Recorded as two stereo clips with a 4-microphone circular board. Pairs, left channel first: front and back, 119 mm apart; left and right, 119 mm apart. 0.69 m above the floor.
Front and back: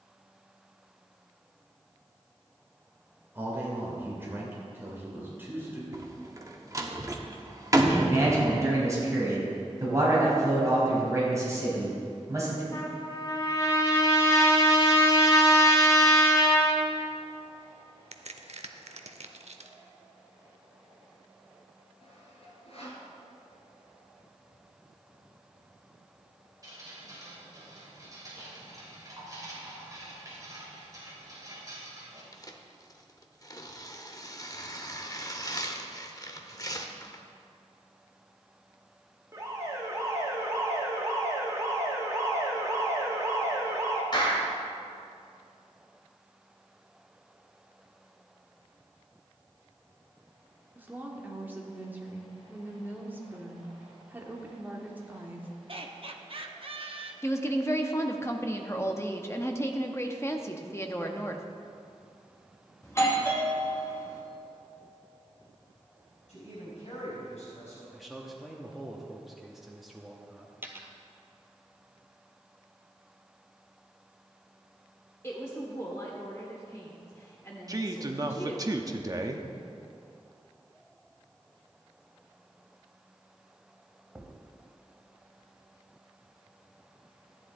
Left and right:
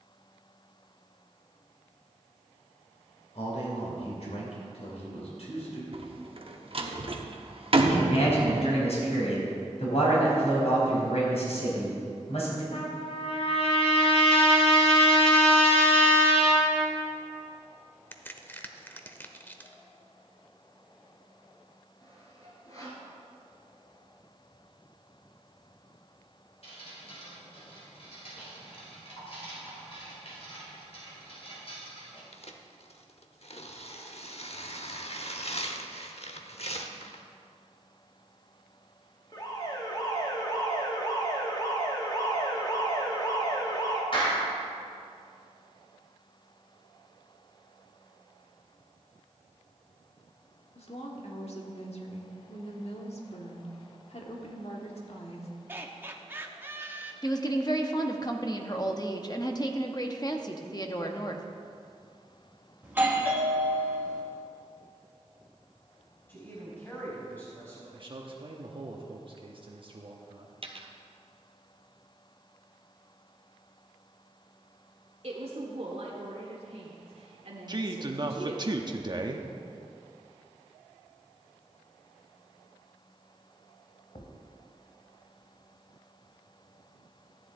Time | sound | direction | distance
3.4 | a man speaking | 110° left | 3 m
5.9 | a door slam | 120° right | 1.0 m
7.8 | a man speaking | 115° left | 3.5 m
12.7 | a trumpet | 60° left | 2 m
18.1 | a crack | 160° left | 0.7 m
22.0 | sawing | 30° left | 2.5 m
26.6 | dripping | 120° left | 3 m
32.3 | tearing paper | 60° left | 0.8 m
39.3 | an alarm | 130° left | 1.6 m
44.1 | a clap | 50° left | 3 m
50.8 | a woman speaking | 110° left | 1.6 m
55.7 | laughter | 160° right | 1.0 m
57.2 | a woman speaking | 55° left | 0.9 m
62.8 | a doorbell | 35° right | 1.6 m
66.3 | a man speaking | 15° left | 4.5 m
67.9 | a man speaking | 90° right | 1.0 m
70.6 | a dropped coin | 110° right | 1.1 m
75.2 | a woman speaking | 65° right | 1.6 m
77.7 | a man speaking | 130° right | 0.8 m
84.2 | a thud | 105° left | 1.0 m